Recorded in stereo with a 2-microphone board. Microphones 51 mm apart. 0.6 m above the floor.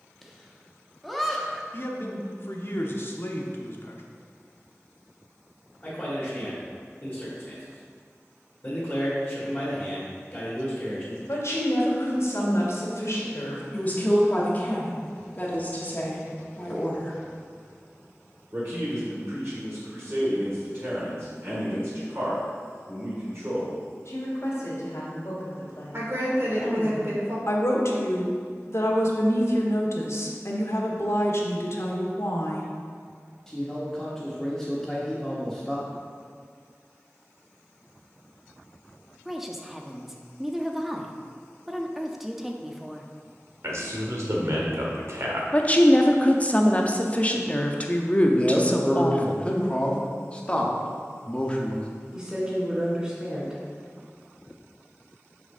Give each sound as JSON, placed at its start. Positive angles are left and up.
{"t": 0.2, "sound": "laughter", "side_deg": 5, "distance_m": 1.0}
{"t": 1.7, "sound": "a man speaking", "side_deg": 50, "distance_m": 1.0}
{"t": 5.8, "sound": "a man speaking", "side_deg": 25, "distance_m": 2.5}
{"t": 11.3, "sound": "a woman speaking", "side_deg": 65, "distance_m": 2.0}
{"t": 13.7, "sound": "a woman speaking", "side_deg": 35, "distance_m": 1.2}
{"t": 18.5, "sound": "a man speaking", "side_deg": -55, "distance_m": 1.7}
{"t": 24.1, "sound": "a woman speaking", "side_deg": 65, "distance_m": 2.0}
{"t": 25.9, "sound": "a woman speaking", "side_deg": -50, "distance_m": 2.0}
{"t": 27.5, "sound": "a woman speaking", "side_deg": 65, "distance_m": 1.3}
{"t": 33.5, "sound": "a man speaking", "side_deg": 5, "distance_m": 1.1}
{"t": 39.2, "sound": "a woman speaking", "side_deg": -5, "distance_m": 0.6}
{"t": 43.6, "sound": "a man speaking", "side_deg": -65, "distance_m": 1.7}
{"t": 45.5, "sound": "a woman speaking", "side_deg": 30, "distance_m": 0.6}
{"t": 48.3, "sound": "a man speaking", "side_deg": 20, "distance_m": 0.9}
{"t": 52.1, "sound": "a woman speaking", "side_deg": -15, "distance_m": 2.0}